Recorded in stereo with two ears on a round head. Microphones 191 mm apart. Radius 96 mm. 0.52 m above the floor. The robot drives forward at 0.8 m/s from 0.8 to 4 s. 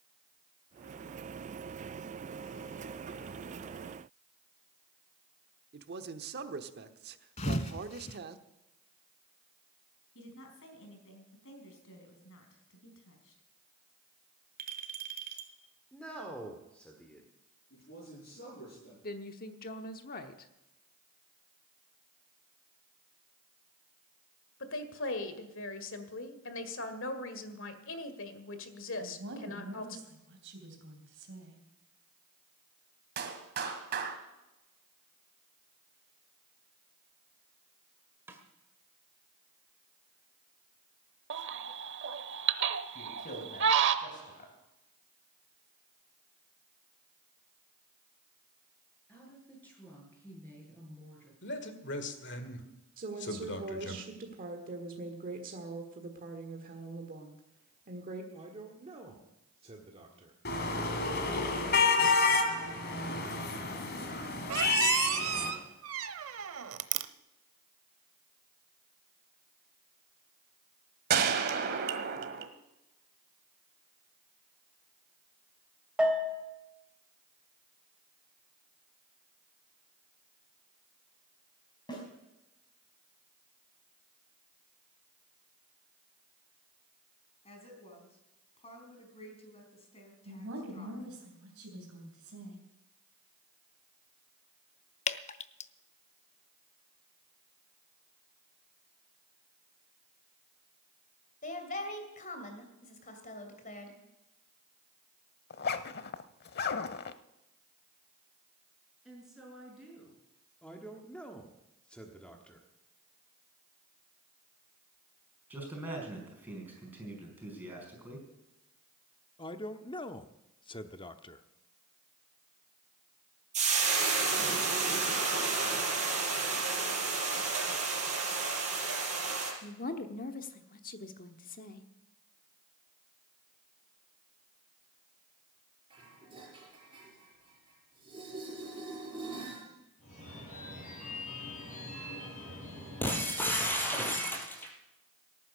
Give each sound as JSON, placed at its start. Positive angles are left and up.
{"t": 5.7, "sound": "a man speaking", "side_deg": -50, "distance_m": 1.1}
{"t": 7.4, "sound": "a thud", "side_deg": 30, "distance_m": 0.8}
{"t": 10.2, "sound": "a woman speaking", "side_deg": 70, "distance_m": 4.5}
{"t": 14.6, "sound": "a clink", "side_deg": -45, "distance_m": 2.0}
{"t": 15.9, "sound": "a man speaking", "side_deg": 5, "distance_m": 1.8}
{"t": 17.7, "sound": "a man speaking", "side_deg": 50, "distance_m": 9.5}
{"t": 19.0, "sound": "a woman speaking", "side_deg": 45, "distance_m": 1.0}
{"t": 24.6, "sound": "a woman speaking", "side_deg": 65, "distance_m": 1.9}
{"t": 29.0, "sound": "a woman speaking", "side_deg": -60, "distance_m": 3.5}
{"t": 33.2, "sound": "a clap", "side_deg": -50, "distance_m": 2.5}
{"t": 38.3, "sound": "a snare drum", "side_deg": -10, "distance_m": 1.9}
{"t": 41.3, "sound": "a baby crying", "side_deg": -55, "distance_m": 1.0}
{"t": 43.0, "sound": "a man speaking", "side_deg": 40, "distance_m": 3.5}
{"t": 49.1, "sound": "a woman speaking", "side_deg": 10, "distance_m": 7.0}
{"t": 51.4, "sound": "a man speaking", "side_deg": 55, "distance_m": 1.9}
{"t": 53.0, "sound": "a woman speaking", "side_deg": -40, "distance_m": 1.6}
{"t": 58.3, "sound": "a man speaking", "side_deg": -25, "distance_m": 1.7}
{"t": 60.5, "sound": "a car horn", "side_deg": 50, "distance_m": 2.0}
{"t": 64.5, "sound": "a squeak", "side_deg": -70, "distance_m": 0.8}
{"t": 71.1, "sound": "a gunshot", "side_deg": -50, "distance_m": 1.7}
{"t": 76.0, "sound": "a bell", "side_deg": -5, "distance_m": 3.0}
{"t": 81.9, "sound": "a snare drum", "side_deg": 20, "distance_m": 5.0}
{"t": 87.5, "sound": "a woman speaking", "side_deg": 30, "distance_m": 4.5}
{"t": 90.2, "sound": "a woman speaking", "side_deg": -65, "distance_m": 3.5}
{"t": 95.1, "sound": "dripping", "side_deg": 30, "distance_m": 0.6}
{"t": 101.4, "sound": "a woman speaking", "side_deg": 40, "distance_m": 3.0}
{"t": 105.5, "sound": "a zipper", "side_deg": 50, "distance_m": 0.7}
{"t": 109.0, "sound": "a woman speaking", "side_deg": -5, "distance_m": 6.5}
{"t": 110.6, "sound": "a man speaking", "side_deg": 5, "distance_m": 1.3}
{"t": 115.5, "sound": "a man speaking", "side_deg": -10, "distance_m": 5.0}
{"t": 119.4, "sound": "a man speaking", "side_deg": 25, "distance_m": 0.8}
{"t": 123.5, "sound": "frying", "side_deg": -35, "distance_m": 5.5}
{"t": 129.6, "sound": "a woman speaking", "side_deg": 40, "distance_m": 1.2}
{"t": 135.9, "sound": "dishes clattering", "side_deg": -25, "distance_m": 6.0}
{"t": 140.0, "sound": "a phone ringing", "side_deg": 35, "distance_m": 9.0}
{"t": 143.0, "sound": "breaking glass", "side_deg": 10, "distance_m": 2.5}